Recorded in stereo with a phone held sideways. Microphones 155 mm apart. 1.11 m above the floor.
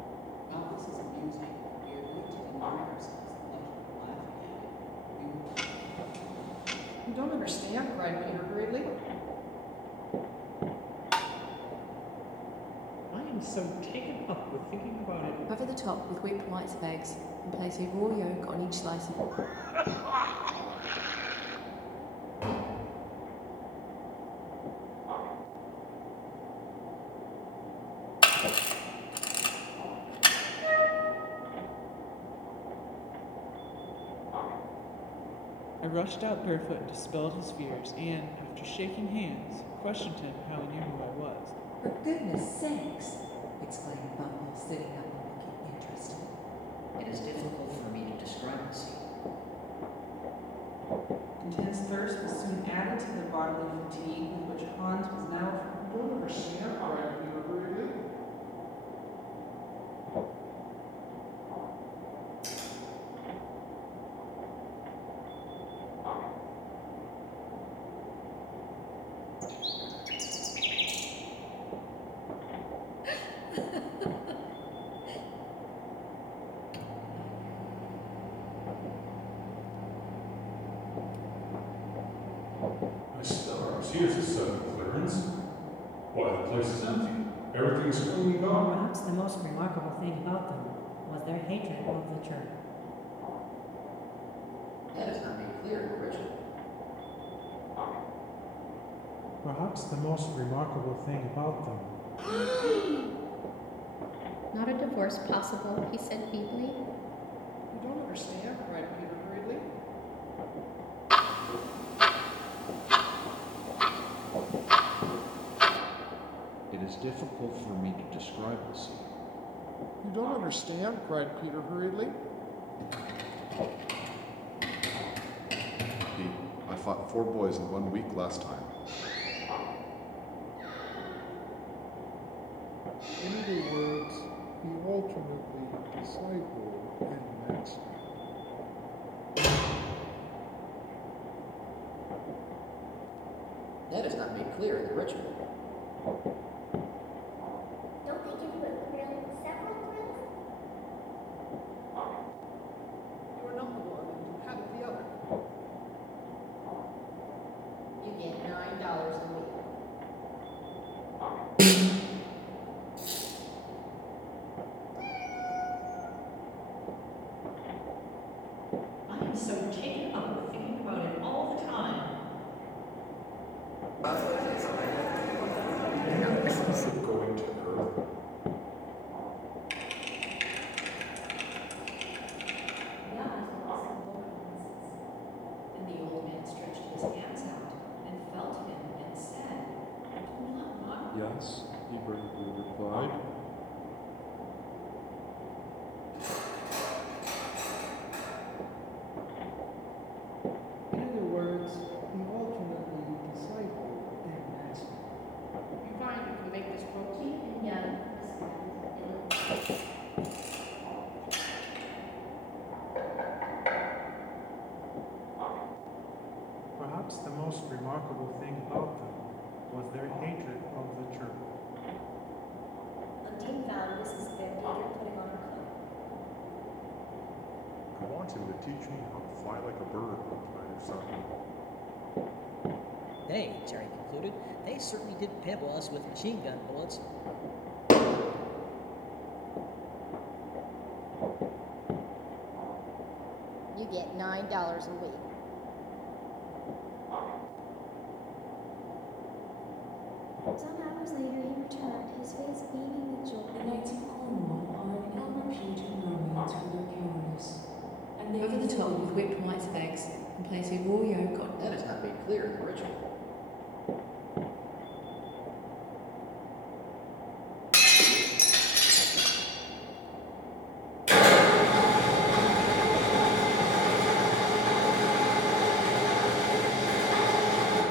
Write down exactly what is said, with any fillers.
Now this is amusing. We are going to deny ourselves the pleasure of laughing at it. We will... You don't understand, cried Peter hurriedly. I am so taken up with thinking about it. Cover the top with whipped whites of eggs and place a raw yolk on each slice of it. I rushed out barefoot and dispelled his fears and, after shaking hands, questioned him how he knew who I was. For goodness sakes, exclaimed Bumble, sitting up and looking interested. It is difficult for me to describe the scene. Intense thirst was soon added to the bodily fatigue with which Hans was now... I don't understand, cried Peter hurriedly. My stars, here's a sudden clearance. Why, the place is empty. Everything's clean and gone. Perhaps the most remarkable thing about them was their hatred of the church. That is not made clear in the ritual. Perhaps the most remarkable thing about them. Not a divorce possible, he said feebly. You don't understand, cried Peter hurriedly. It is difficult for me to describe the scene. You don't understand, cried Peter hurriedly. Pete, I fought four boys in one week last time. In other words, he alternately disciple and master. That is not made clear in the ritual. Don't they give you a grill, several grills? You are not the one, and you have the other. You get nine dollars a week. I am so taken up with thinking about it all the time. Going to Earth. And the old man stretched his hands out and felt him and said, "Do not mock." Yes, he bravely replied. In other words, he alternately disciple and master. You find you can make this protein and young. Perhaps the most remarkable thing about them was their hatred of the church. Undine found Missus Van Dieter putting on her coat. I want him to teach me how to fly like a bird one time or something. They, Terry concluded, they certainly did pimple us with machine gun bullets. You get nine dollars a week. Some hours later he returned, his face beaming with joy. The knights of Cornwall are an ill-reputed Romans for their cowardice. And they over the top with whipped whites of eggs and place a raw yolk on. That is not made clear in the ritual.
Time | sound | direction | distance
0.5 | a woman speaking | 75° left (ahead or behind) | 2.5 m
5.5 | ticking | 5° left (ahead or behind) | 0.7 m
7.1 | a man speaking | 35° right (ahead or behind) | 1.6 m
11.1 | tapping | 5° left (ahead or behind) | 0.6 m
13.1 | a woman speaking | 55° left (ahead or behind) | 0.9 m
15.5 | a woman speaking | 25° right (ahead or behind) | 0.7 m
19.3 | a cough | 15° right (ahead or behind) | 0.5 m
22.4 | tapping | 15° right (ahead or behind) | 3.5 m
28.2 | a camera shutter | 30° left (ahead or behind) | 0.7 m
30.6 | a flute | 55° right (ahead or behind) | 4.5 m
35.8 | a woman speaking | 45° left (ahead or behind) | 0.6 m
41.8 | a woman speaking | 25° left (ahead or behind) | 0.9 m
47.0 | a man speaking | 75° left (ahead or behind) | 2 m
51.4 | a woman speaking | 35° left (ahead or behind) | 3 m
55.8 | a man speaking | 60° right (ahead or behind) | 1.9 m
62.4 | a finger snap | 50° right (ahead or behind) | 5 m
69.4 | a bird | 25° left (ahead or behind) | 1.3 m
73.0 | a giggle | 70° left (ahead or behind) | 0.8 m
76.7 | a microwave | 65° left (ahead or behind) | 0.6 m
83.1 | a man speaking | 80° right | 5 m
88.7 | a man speaking | 45° left (ahead or behind) | 1.2 m
94.9 | a man speaking | 85° right | 5 m
99.4 | a man speaking | 40° left (ahead or behind) | 0.7 m
102.2 | breathing | 5° left (ahead or behind) | 0.6 m
104.5 | a woman speaking | 70° left (ahead or behind) | 0.9 m
107.7 | a man speaking | 60° left (ahead or behind) | 1.7 m
111.1 | ticking | 5° left (ahead or behind) | 0.5 m
116.7 | a man speaking | 40° right (ahead or behind) | 0.5 m
120.0 | a man speaking | 30° right (ahead or behind) | 0.5 m
122.8 | typing on a keyboard | 60° left (ahead or behind) | 1.4 m
126.2 | a man speaking | 5° right (ahead or behind) | 0.8 m
128.8 | a squeak | 30° right (ahead or behind) | 4.5 m
133.2 | a man speaking | 80° right | 0.6 m
139.4 | a door slam | 65° left (ahead or behind) | 2.5 m
143.9 | a man speaking | 35° right (ahead or behind) | 1.3 m
148.1 | a woman speaking | 55° left (ahead or behind) | 2 m
153.4 | a man speaking | 10° left (ahead or behind) | 1.6 m
158.0 | a woman speaking | 15° left (ahead or behind) | 3.5 m
161.6 | a snare drum | 65° right (ahead or behind) | 0.7 m
163.0 | a squeak | 35° right (ahead or behind) | 2 m
164.9 | a cat meowing | 25° left (ahead or behind) | 1.2 m
169.1 | a woman speaking | 40° right (ahead or behind) | 4.5 m
174.0 | a dropped coin | 20° left (ahead or behind) | 0.5 m
175.9 | a man speaking | 60° right (ahead or behind) | 2.5 m
179.7 | typing on a keyboard | 50° right (ahead or behind) | 1.2 m
183.0 | a woman speaking | 10° right (ahead or behind) | 3.5 m
185.7 | a woman speaking | 50° right (ahead or behind) | 3.5 m
191.1 | a man speaking | 35° left (ahead or behind) | 0.8 m
196.1 | cutlery clinking | 65° right (ahead or behind) | 5 m
200.9 | a man speaking | 60° right (ahead or behind) | 1.0 m
205.8 | a woman speaking | 75° left (ahead or behind) | 2 m
207.1 | a woman speaking | 70° right (ahead or behind) | 2 m
209.3 | a camera shutter | 40° left (ahead or behind) | 3 m
212.7 | knocking | 50° left (ahead or behind) | 2.5 m
216.8 | a man speaking | 10° right (ahead or behind) | 1.3 m
223.2 | a woman speaking | 45° left (ahead or behind) | 2 m
227.9 | a man speaking | 20° left (ahead or behind) | 0.8 m
233.3 | a man speaking | 75° left (ahead or behind) | 0.5 m
237.9 | hammering | 60° left (ahead or behind) | 0.8 m
243.8 | a woman speaking | 25° right (ahead or behind) | 0.5 m
250.6 | a woman speaking | 25° right (ahead or behind) | 1.3 m
253.5 | a woman speaking | 35° right (ahead or behind) | 2.5 m
258.4 | a woman speaking | 65° right (ahead or behind) | 1.3 m
261.6 | a man speaking | 60° right (ahead or behind) | 1.5 m
267.7 | breaking glass | 15° left (ahead or behind) | 1.9 m
271.1 | a drill | 55° right (ahead or behind) | 4.5 m